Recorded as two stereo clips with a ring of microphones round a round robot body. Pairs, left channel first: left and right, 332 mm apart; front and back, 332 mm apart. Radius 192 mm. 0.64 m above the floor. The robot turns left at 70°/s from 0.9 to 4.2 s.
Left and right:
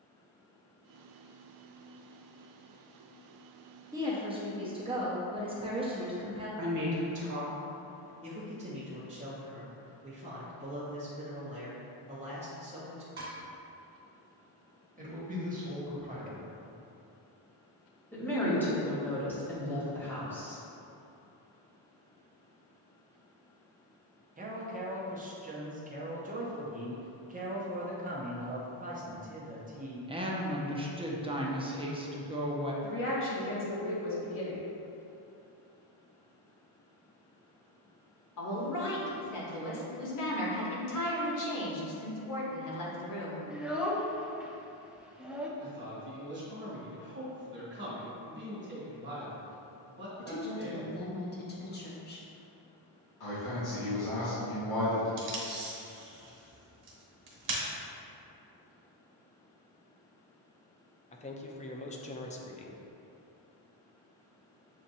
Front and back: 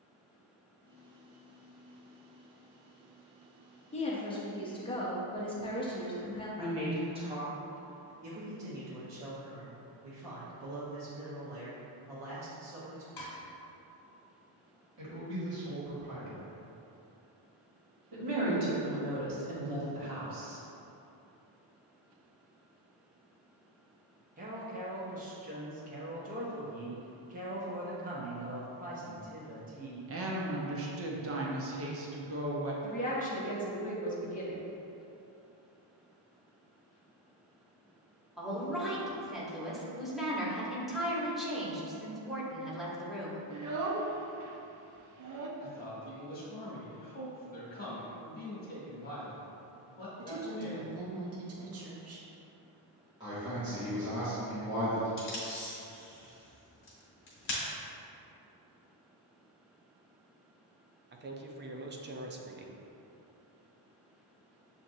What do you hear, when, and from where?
3.9 s a woman speaking: 30° right, 0.8 m; by 6.5 s 45° right, 0.8 m
6.6 s a woman speaking: 110° right, 1.3 m
8.2 s a man speaking: 155° right, 0.9 m
13.2 s dishes clattering: 25° right, 1.3 m
15.0 s a man speaking: 155° right, 1.6 m
18.1 s a woman speaking: 175° left, 1.7 m
24.4 s a man speaking: 135° right, 0.9 m
30.1 s a woman speaking: 160° right, 0.8 m
32.8 s a woman speaking: 55° left, 1.3 m
38.4 s a woman speaking: 90° left, 1.4 m
43.5 s a child speaking: 175° right, 0.8 m
45.6 s a man speaking: 50° right, 1.4 m
50.2 s a woman speaking: 145° left, 0.8 m
53.2 s a man speaking: 105° left, 1.9 m
55.2 s tape being pulled: 55° right, 0.9 m
61.1 s a man speaking: 145° left, 0.6 m